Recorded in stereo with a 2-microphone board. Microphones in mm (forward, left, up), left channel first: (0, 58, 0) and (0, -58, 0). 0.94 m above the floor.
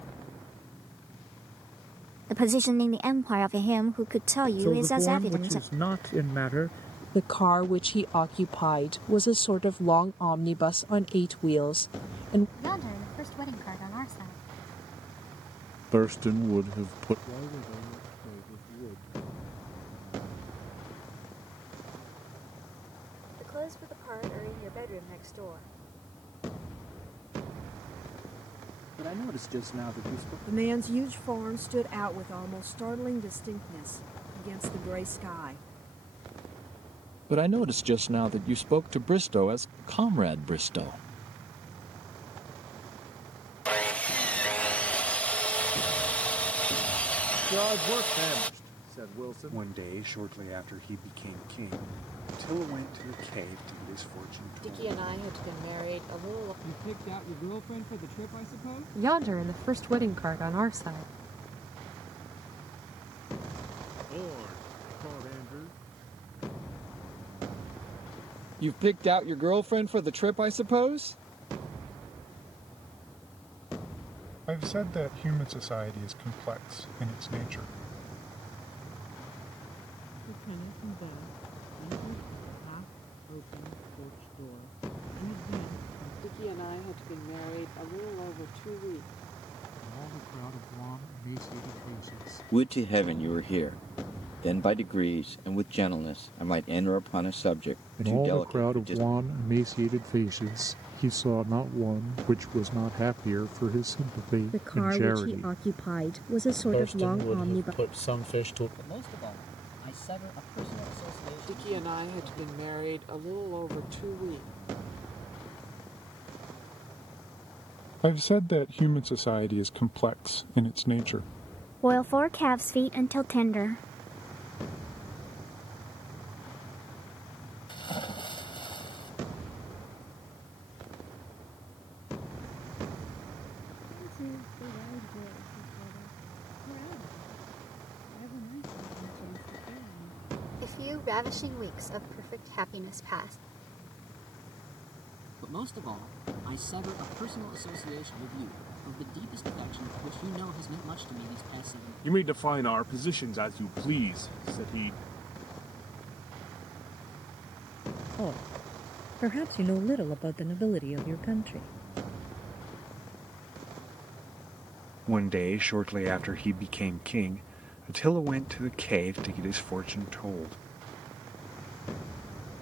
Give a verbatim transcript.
The position in the empire of him who could tell you so is as evident. Which is not in matter. The car which he occupied was a sort of long omnibus on eight wheels. And yonder, the first wedding card on our side. Thurston would have put... The clothes for the part are in your bedroom next door. But I noticed just now that you spoke... The man's huge form stood out with almost startling distinctness against the gray sky. But I noticed just now that you spoke to Bristow as Comrade Bristow. Job work vanished, said Wilson. One day, shortly after he became king, Attila went to the cave to get his fortune told. Dickie and I had been married a little... You picked out your girlfriend for the trip, I suppose? Yonder in the first wedding card on our side. Lord, called Andrew. You've picked out your girlfriend for the trip, I suppose? I've said that human society is complex in its nature. Lieutenant and Ben entered the half-open porch door, and advanced. Dickie and I had been married a little over two weeks. And all the crowd of long, emaciated faces. Would to heaven you were here. Then by degrees, and with gentleness, I might enter upon a subject too delicate. In all the crowd of wan, emaciated faces, he saw not one which was not happier for his sympathy and charity. The car which he occupied was a sort Thurston of long omnibus. Put some fish to it. But most of all, I sever a personal association. Dickie and I had been married a little over two weeks. I've said that human society is complex in its nature. Boil four calves' feet until tender. A few ravishing weeks of perfect happiness passed. But most of all, I sever a personal association with you, of the deepest affection which you know has meant much to me these past seven years. You may define our positions as you please, said he. Oh, perhaps you know little about the nobility of your country. One day, shortly after he became king, Attila went to the cave to get his fortune told.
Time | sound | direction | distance
2.3 | a woman speaking | 25° right (ahead or behind) | ?
4.6 | a man speaking | 25° left (ahead or behind) | ?
7.2 | a woman speaking | 55° left (ahead or behind) | ?
12.6 | a woman speaking | 35° left (ahead or behind) | ?
15.9 | a man speaking | 25° right (ahead or behind) | ?
17.2 | a man speaking | 65° left (ahead or behind) | ?
23.4 | a woman speaking | 30° right (ahead or behind) | ?
29.0 | a man speaking | 30° right (ahead or behind) | ?
30.5 | a woman speaking | 20° right (ahead or behind) | ?
37.3 | a man speaking | 75° right (ahead or behind) | ?
43.6 | sawing | 15° left (ahead or behind) | ?
47.5 | a man speaking | 30° right (ahead or behind) | ?
49.5 | a man speaking | 45° right (ahead or behind) | ?
54.6 | a woman speaking | 55° right (ahead or behind) | ?
56.6 | a woman speaking | 70° left (ahead or behind) | ?
59.0 | a woman speaking | 30° right (ahead or behind) | ?
64.1 | a man speaking | 15° right (ahead or behind) | ?
68.6 | a woman speaking | 65° right (ahead or behind) | ?
74.5 | a man speaking | 5° right (ahead or behind) | ?
80.2 | a woman speaking | 65° left (ahead or behind) | ?
86.2 | a woman speaking | 70° left (ahead or behind) | ?
89.8 | a man speaking | 30° left (ahead or behind) | ?
92.5 | a man speaking | 65° left (ahead or behind) | ?
98.0 | a man speaking | 30° right (ahead or behind) | ?
104.5 | a woman speaking | 5° left (ahead or behind) | ?
106.7 | a man speaking | 80° left | ?
108.8 | a man speaking | 60° left (ahead or behind) | ?
111.5 | a woman speaking | 60° right (ahead or behind) | ?
118.0 | a man speaking | 60° left (ahead or behind) | ?
121.8 | a woman speaking | 20° left (ahead or behind) | ?
127.7 | a splash | 50° left (ahead or behind) | ?
133.9 | a woman speaking | 85° left | ?
140.6 | a woman speaking | 35° right (ahead or behind) | ?
145.4 | a man speaking | 50° right (ahead or behind) | ?
152.0 | a man speaking | 45° left (ahead or behind) | ?
158.2 | a woman speaking | 15° left (ahead or behind) | ?
165.1 | a man speaking | 10° right (ahead or behind) | ?